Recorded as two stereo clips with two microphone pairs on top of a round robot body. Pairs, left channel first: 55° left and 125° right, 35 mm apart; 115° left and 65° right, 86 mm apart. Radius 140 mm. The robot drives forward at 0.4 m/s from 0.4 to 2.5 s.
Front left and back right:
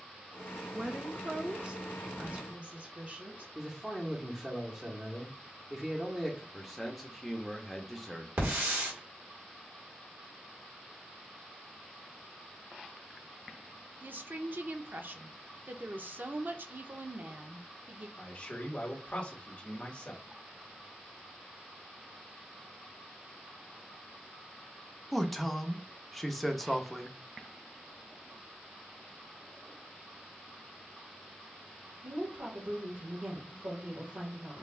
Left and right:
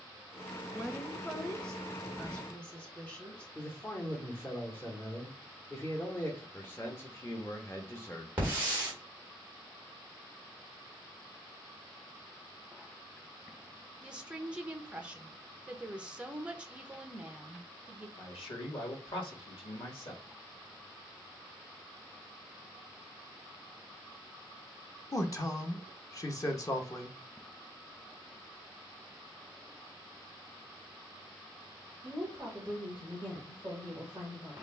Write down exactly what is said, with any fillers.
Wedding clothes? Asked Missus Fisher. He's a fine looking fellow, said another. If he had only a... Her sense of humor had deserted her. The estranging impression that there is so much evil in man. I assure you I will prosecute you myself. Poor Tom, she said softly. You will probably need to begin before we will find out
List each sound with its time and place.
0.7 s a woman speaking: 145° right, 0.6 m; by 3.5 s 170° right, 1.1 m
3.5 s a man speaking: 160° left, 1.2 m
6.5 s a man speaking: 145° left, 0.9 m
8.4 s a hiss: 135° right, 1.6 m
14.0 s a woman speaking: 140° right, 0.7 m
18.2 s a man speaking: 110° left, 1.5 m
25.1 s a man speaking: 145° left, 0.9 m
32.0 s a woman speaking: 135° right, 1.4 m